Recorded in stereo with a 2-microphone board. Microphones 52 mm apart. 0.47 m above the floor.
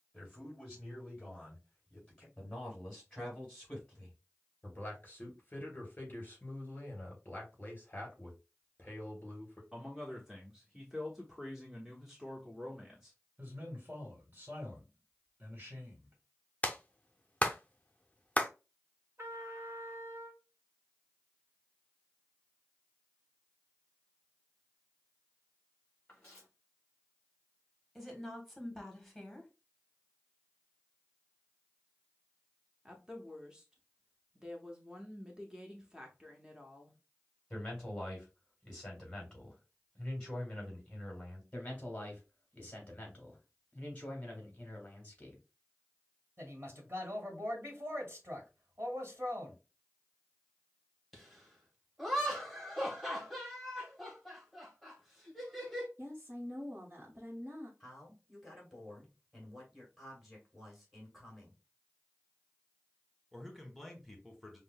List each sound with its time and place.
0.1 s a man speaking: 15° left (ahead or behind), 2.5 m
2.4 s a man speaking: 15° left (ahead or behind), 2.5 m
4.6 s a man speaking: 30° left (ahead or behind), 2.5 m
9.7 s a man speaking: 10° right (ahead or behind), 1.1 m
13.4 s a man speaking: 30° right (ahead or behind), 1.6 m
16.6 s a clap: 25° left (ahead or behind), 0.5 m
19.2 s a trumpet: 55° right (ahead or behind), 0.9 m
26.1 s footsteps: 20° left (ahead or behind), 3 m
27.9 s a woman speaking: centre (ahead or behind), 1.2 m
32.9 s a woman speaking: 15° right (ahead or behind), 0.8 m
37.5 s a man speaking: 15° left (ahead or behind), 3 m
41.5 s a man speaking: 25° left (ahead or behind), 1.5 m
46.4 s a woman speaking: 60° right (ahead or behind), 1.9 m
51.1 s laughter: centre (ahead or behind), 1.1 m
56.0 s a woman speaking: 35° right (ahead or behind), 1.2 m
57.8 s a man speaking: centre (ahead or behind), 2 m
63.3 s a man speaking: centre (ahead or behind), 1.2 m